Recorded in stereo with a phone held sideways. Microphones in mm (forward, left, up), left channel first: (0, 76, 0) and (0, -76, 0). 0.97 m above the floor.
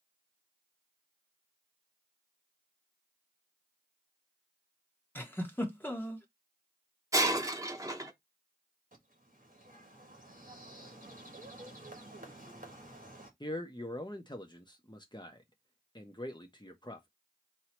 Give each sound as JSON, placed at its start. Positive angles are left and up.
{"t": 5.2, "sound": "a giggle", "side_deg": 15, "distance_m": 0.8}
{"t": 7.1, "sound": "breaking glass", "side_deg": -20, "distance_m": 0.7}
{"t": 8.9, "sound": "a bird", "side_deg": -60, "distance_m": 1.4}
{"t": 13.4, "sound": "a man speaking", "side_deg": 30, "distance_m": 0.6}